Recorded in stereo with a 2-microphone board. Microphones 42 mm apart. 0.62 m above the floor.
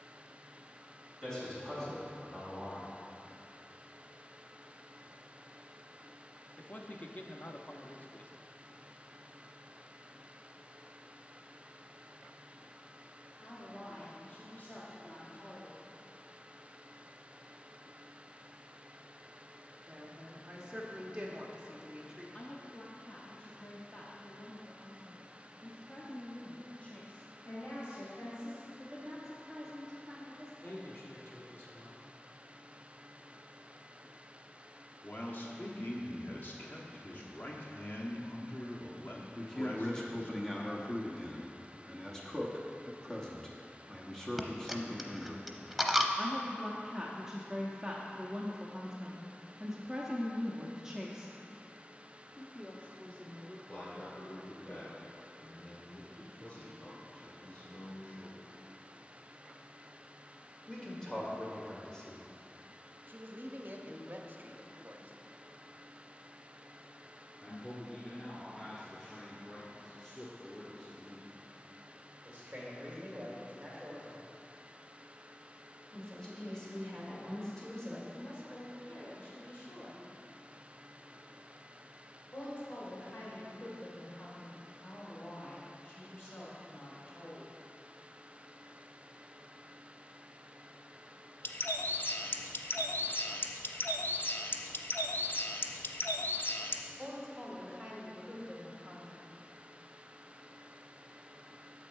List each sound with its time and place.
1.2 s a man speaking: 10° left (ahead or behind), 3.5 m
6.6 s a man speaking: 45° left (ahead or behind), 0.7 m
13.4 s a woman speaking: 45° left (ahead or behind), 1.6 m
19.9 s a woman speaking: 15° right (ahead or behind), 1.3 m
22.3 s a woman speaking: 35° left (ahead or behind), 0.8 m
27.4 s a woman speaking: 75° left (ahead or behind), 3 m
28.8 s a woman speaking: 5° left (ahead or behind), 1.3 m
30.6 s a man speaking: 55° left (ahead or behind), 1.8 m
35.0 s a man speaking: 45° left (ahead or behind), 1.2 m
39.4 s a man speaking: 15° left (ahead or behind), 0.9 m
44.4 s a dropped coin: centre (ahead or behind), 0.7 m
46.2 s a woman speaking: 10° right (ahead or behind), 0.8 m
52.4 s a woman speaking: 30° left (ahead or behind), 1.0 m
53.7 s a man speaking: 35° left (ahead or behind), 3.5 m
60.7 s a man speaking: 15° left (ahead or behind), 1.8 m
63.1 s a man speaking: 45° right (ahead or behind), 0.8 m
67.4 s a man speaking: 15° left (ahead or behind), 1.7 m
72.2 s a man speaking: 30° right (ahead or behind), 2.5 m
75.9 s a woman speaking: 15° left (ahead or behind), 2.5 m
78.1 s a woman speaking: 55° left (ahead or behind), 2.5 m
82.3 s a woman speaking: 55° left (ahead or behind), 1.8 m
84.8 s a woman speaking: 60° left (ahead or behind), 3 m
91.4 s a bird: 55° left (ahead or behind), 0.5 m
97.0 s a woman speaking: 5° left (ahead or behind), 1.8 m